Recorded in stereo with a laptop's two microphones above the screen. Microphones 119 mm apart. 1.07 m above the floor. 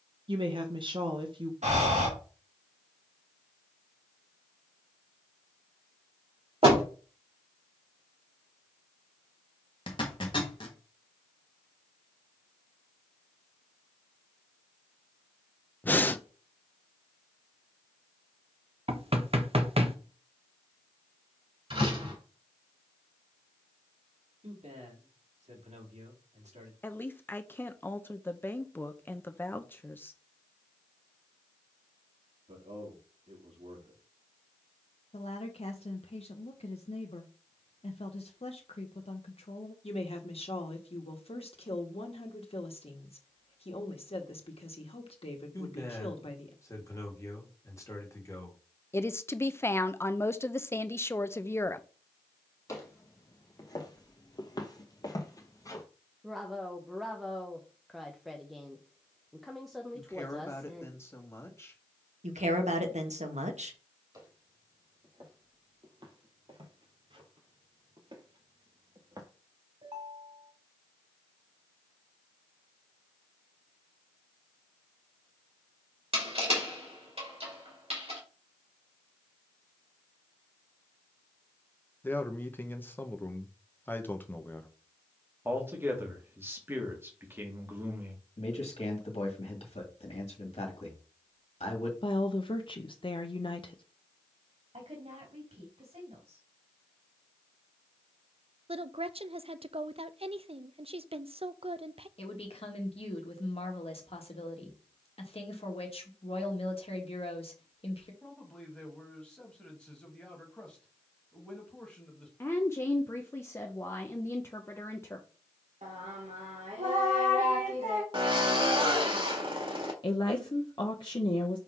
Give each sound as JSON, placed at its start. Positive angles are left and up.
{"t": 0.3, "sound": "a woman speaking", "side_deg": -45, "distance_m": 0.8}
{"t": 1.6, "sound": "breathing", "side_deg": -70, "distance_m": 2.0}
{"t": 6.6, "sound": "a door slam", "side_deg": -50, "distance_m": 2.5}
{"t": 9.9, "sound": "a zipper", "side_deg": 45, "distance_m": 1.4}
{"t": 15.8, "sound": "breathing", "side_deg": 15, "distance_m": 0.5}
{"t": 18.9, "sound": "knocking", "side_deg": -55, "distance_m": 0.9}
{"t": 21.7, "sound": "a door slam", "side_deg": -50, "distance_m": 3.0}
{"t": 24.4, "sound": "a man speaking", "side_deg": -75, "distance_m": 3.0}
{"t": 26.8, "sound": "a woman speaking", "side_deg": 15, "distance_m": 0.7}
{"t": 32.5, "sound": "a man speaking", "side_deg": -70, "distance_m": 2.5}
{"t": 35.1, "sound": "a woman speaking", "side_deg": 55, "distance_m": 0.8}
{"t": 39.8, "sound": "a woman speaking", "side_deg": 55, "distance_m": 1.4}
{"t": 45.5, "sound": "a man speaking", "side_deg": 25, "distance_m": 1.5}
{"t": 48.9, "sound": "a woman speaking", "side_deg": 20, "distance_m": 0.6}
{"t": 52.7, "sound": "footsteps", "side_deg": 25, "distance_m": 1.6}
{"t": 56.2, "sound": "a woman speaking", "side_deg": 0, "distance_m": 0.6}
{"t": 59.9, "sound": "a woman speaking", "side_deg": 20, "distance_m": 1.8}
{"t": 62.2, "sound": "a woman speaking", "side_deg": -75, "distance_m": 1.2}
{"t": 64.1, "sound": "footsteps", "side_deg": -30, "distance_m": 2.5}
{"t": 69.8, "sound": "a ringtone", "side_deg": -55, "distance_m": 3.0}
{"t": 76.1, "sound": "crushing", "side_deg": -55, "distance_m": 2.5}
{"t": 82.0, "sound": "a man speaking", "side_deg": 15, "distance_m": 0.7}
{"t": 85.5, "sound": "a man speaking", "side_deg": -20, "distance_m": 1.5}
{"t": 88.4, "sound": "a man speaking", "side_deg": 55, "distance_m": 1.9}
{"t": 92.0, "sound": "a woman speaking", "side_deg": 45, "distance_m": 0.6}
{"t": 94.7, "sound": "a woman speaking", "side_deg": -65, "distance_m": 3.0}
{"t": 98.7, "sound": "a woman speaking", "side_deg": -55, "distance_m": 0.5}
{"t": 102.2, "sound": "a woman speaking", "side_deg": 55, "distance_m": 1.5}
{"t": 108.2, "sound": "a man speaking", "side_deg": 10, "distance_m": 1.8}
{"t": 112.4, "sound": "a woman speaking", "side_deg": 20, "distance_m": 0.6}
{"t": 115.8, "sound": "singing", "side_deg": -70, "distance_m": 2.0}
{"t": 118.1, "sound": "a drill", "side_deg": -45, "distance_m": 1.5}
{"t": 120.0, "sound": "a woman speaking", "side_deg": 40, "distance_m": 1.0}